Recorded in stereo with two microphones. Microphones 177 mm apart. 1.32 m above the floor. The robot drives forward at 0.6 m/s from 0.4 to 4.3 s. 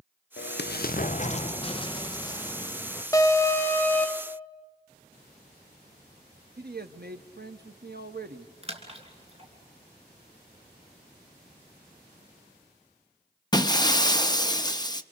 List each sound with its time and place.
0.4 s an explosion: 85° left, 0.5 m; by 3.0 s 15° left (ahead or behind), 1.7 m
3.1 s an alarm: 20° left (ahead or behind), 0.9 m; by 4.3 s 10° left (ahead or behind), 1.6 m
6.6 s a man speaking: 65° right (ahead or behind), 1.0 m
8.6 s a splash: 35° right (ahead or behind), 3 m
13.5 s breaking glass: 25° left (ahead or behind), 0.7 m